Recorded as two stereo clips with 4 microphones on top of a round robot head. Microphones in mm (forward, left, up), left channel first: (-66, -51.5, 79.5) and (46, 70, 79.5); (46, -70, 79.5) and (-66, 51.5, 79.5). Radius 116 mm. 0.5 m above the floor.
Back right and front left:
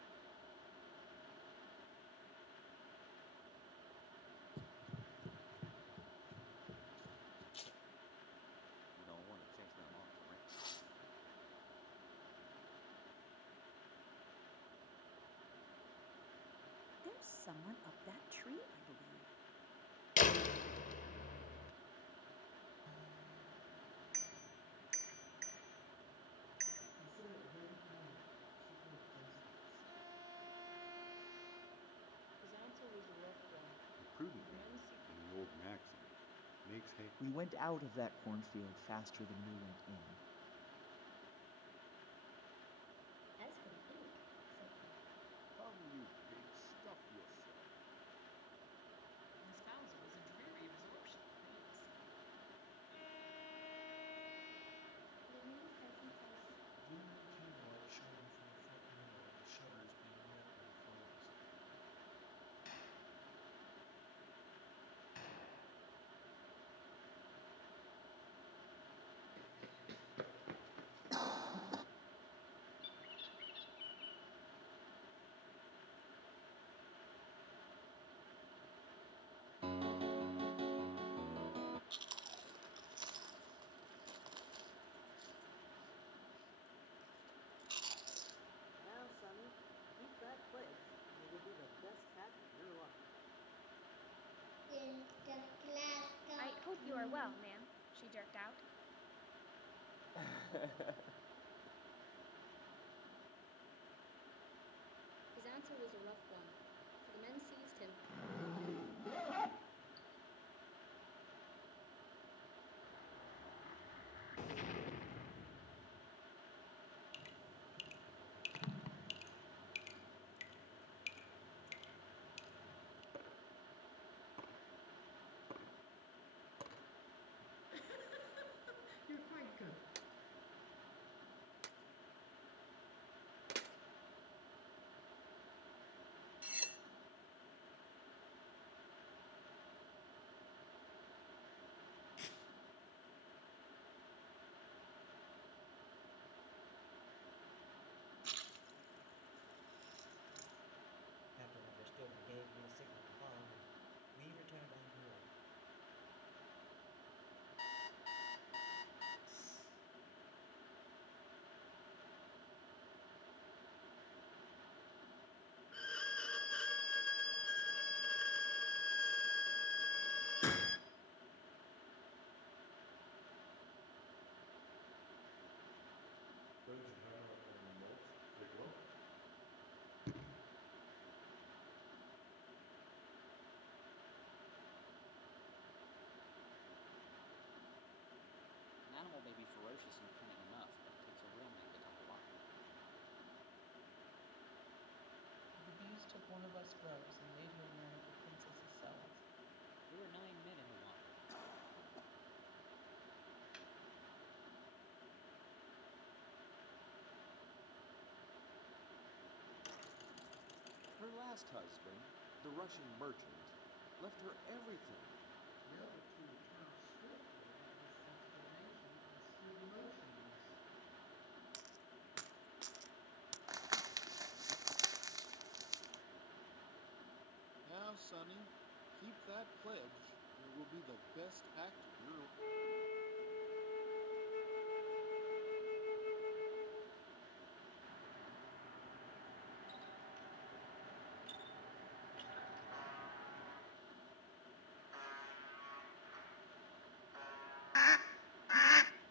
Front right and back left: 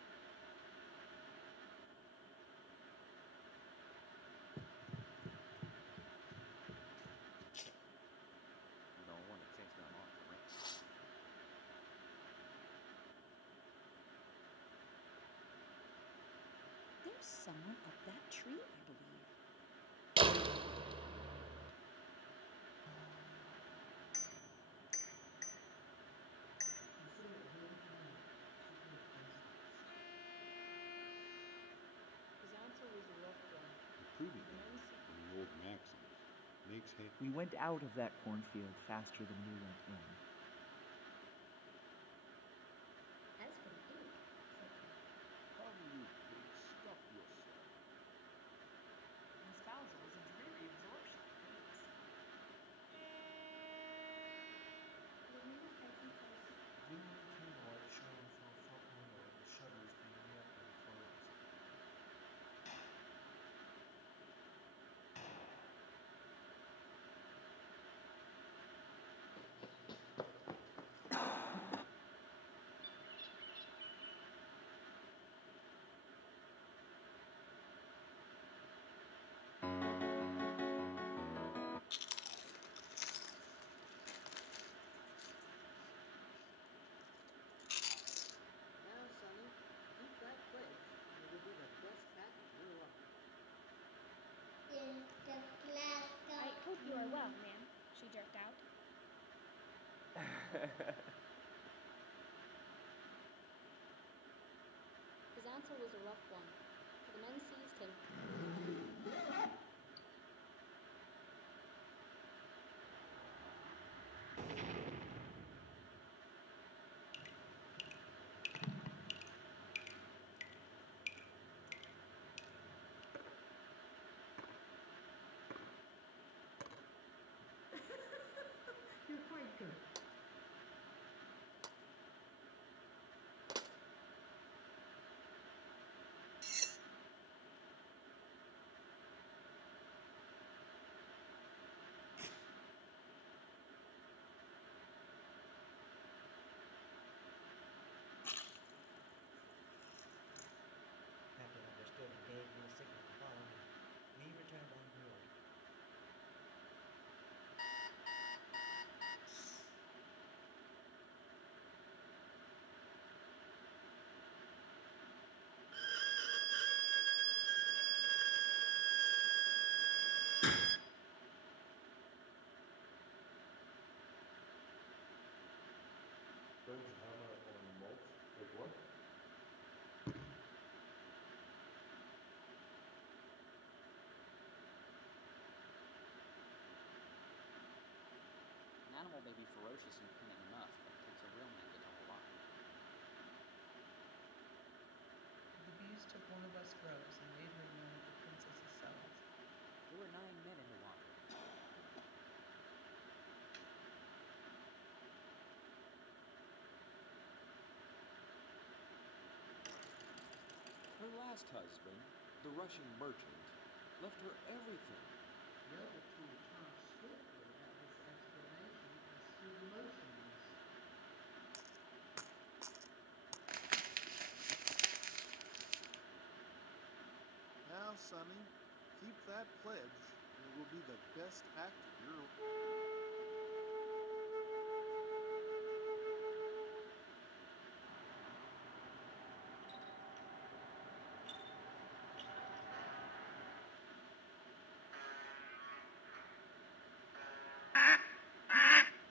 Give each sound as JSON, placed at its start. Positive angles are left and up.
{"t": 4.6, "sound": "running footsteps", "azimuth_deg": 55, "distance_m": 0.6}
{"t": 7.5, "sound": "tape being pulled", "azimuth_deg": -85, "distance_m": 1.5}
{"t": 8.9, "sound": "a man speaking", "azimuth_deg": -95, "distance_m": 1.0}
{"t": 10.5, "sound": "tearing paper", "azimuth_deg": -90, "distance_m": 1.4}
{"t": 17.0, "sound": "a woman speaking", "azimuth_deg": -25, "distance_m": 0.9}
{"t": 20.2, "sound": "a door slam", "azimuth_deg": -170, "distance_m": 1.8}
{"t": 22.9, "sound": "a bicycle bell", "azimuth_deg": 20, "distance_m": 3.0}
{"t": 26.9, "sound": "a woman speaking", "azimuth_deg": -45, "distance_m": 9.5}
{"t": 29.9, "sound": "a violin", "azimuth_deg": -20, "distance_m": 1.9}
{"t": 32.4, "sound": "a woman speaking", "azimuth_deg": 90, "distance_m": 2.0}
{"t": 34.0, "sound": "a man speaking", "azimuth_deg": -65, "distance_m": 1.6}
{"t": 37.2, "sound": "a man speaking", "azimuth_deg": -105, "distance_m": 0.6}
{"t": 43.4, "sound": "a woman speaking", "azimuth_deg": 100, "distance_m": 4.0}
{"t": 45.5, "sound": "a man speaking", "azimuth_deg": 110, "distance_m": 0.8}
{"t": 49.4, "sound": "a woman speaking", "azimuth_deg": -125, "distance_m": 4.0}
{"t": 52.9, "sound": "a violin", "azimuth_deg": 180, "distance_m": 2.0}
{"t": 55.3, "sound": "a woman speaking", "azimuth_deg": -80, "distance_m": 4.0}
{"t": 56.8, "sound": "a man speaking", "azimuth_deg": -125, "distance_m": 5.0}
{"t": 62.6, "sound": "a gunshot", "azimuth_deg": -95, "distance_m": 3.0}
{"t": 69.4, "sound": "running footsteps", "azimuth_deg": 10, "distance_m": 2.5}
{"t": 71.1, "sound": "a cough", "azimuth_deg": 15, "distance_m": 0.9}
{"t": 72.8, "sound": "a bird", "azimuth_deg": -160, "distance_m": 2.5}
{"t": 79.6, "sound": "a piano", "azimuth_deg": 25, "distance_m": 0.5}
{"t": 81.9, "sound": "chewing", "azimuth_deg": -20, "distance_m": 0.5}
{"t": 88.8, "sound": "a man speaking", "azimuth_deg": -55, "distance_m": 1.6}
{"t": 94.7, "sound": "singing", "azimuth_deg": 90, "distance_m": 5.5}
{"t": 96.4, "sound": "a woman speaking", "azimuth_deg": -50, "distance_m": 1.2}
{"t": 100.2, "sound": "laughter", "azimuth_deg": -150, "distance_m": 0.7}
{"t": 105.4, "sound": "a woman speaking", "azimuth_deg": 75, "distance_m": 1.9}
{"t": 108.0, "sound": "a zipper", "azimuth_deg": -50, "distance_m": 1.8}
{"t": 112.8, "sound": "an explosion", "azimuth_deg": 180, "distance_m": 0.5}
{"t": 117.1, "sound": "dripping", "azimuth_deg": -85, "distance_m": 2.5}
{"t": 123.1, "sound": "chopping", "azimuth_deg": 105, "distance_m": 9.5}
{"t": 127.4, "sound": "a giggle", "azimuth_deg": -125, "distance_m": 4.5}
{"t": 129.9, "sound": "a drawer", "azimuth_deg": 65, "distance_m": 0.8}
{"t": 136.4, "sound": "cutlery clinking", "azimuth_deg": 130, "distance_m": 0.6}
{"t": 142.2, "sound": "tearing paper", "azimuth_deg": -150, "distance_m": 2.5}
{"t": 148.2, "sound": "a splash", "azimuth_deg": 30, "distance_m": 1.5}
{"t": 151.4, "sound": "a man speaking", "azimuth_deg": 90, "distance_m": 3.0}
{"t": 157.6, "sound": "an alarm clock", "azimuth_deg": -85, "distance_m": 1.2}
{"t": 159.3, "sound": "breathing", "azimuth_deg": -55, "distance_m": 6.5}
{"t": 165.7, "sound": "a violin", "azimuth_deg": 145, "distance_m": 0.6}
{"t": 170.4, "sound": "a gunshot", "azimuth_deg": -60, "distance_m": 1.4}
{"t": 176.7, "sound": "hammering", "azimuth_deg": 30, "distance_m": 10.0}
{"t": 188.9, "sound": "a man speaking", "azimuth_deg": -95, "distance_m": 1.5}
{"t": 195.6, "sound": "a woman speaking", "azimuth_deg": 105, "distance_m": 3.0}
{"t": 199.9, "sound": "a man speaking", "azimuth_deg": -160, "distance_m": 1.2}
{"t": 201.3, "sound": "a cough", "azimuth_deg": -65, "distance_m": 1.5}
{"t": 203.5, "sound": "laughter", "azimuth_deg": 130, "distance_m": 4.0}
{"t": 209.5, "sound": "a crack", "azimuth_deg": 175, "distance_m": 9.0}
{"t": 211.0, "sound": "a man speaking", "azimuth_deg": -5, "distance_m": 1.7}
{"t": 215.7, "sound": "a woman speaking", "azimuth_deg": -140, "distance_m": 9.0}
{"t": 221.5, "sound": "a dropped coin", "azimuth_deg": 55, "distance_m": 0.6}
{"t": 223.5, "sound": "crumpling", "azimuth_deg": 115, "distance_m": 0.7}
{"t": 227.7, "sound": "a man speaking", "azimuth_deg": 75, "distance_m": 0.8}
{"t": 232.4, "sound": "a flute", "azimuth_deg": -160, "distance_m": 2.5}
{"t": 237.8, "sound": "a doorbell", "azimuth_deg": 85, "distance_m": 7.5}
{"t": 242.7, "sound": "a buzzer", "azimuth_deg": 120, "distance_m": 7.5}
{"t": 247.8, "sound": "a scream", "azimuth_deg": -110, "distance_m": 0.7}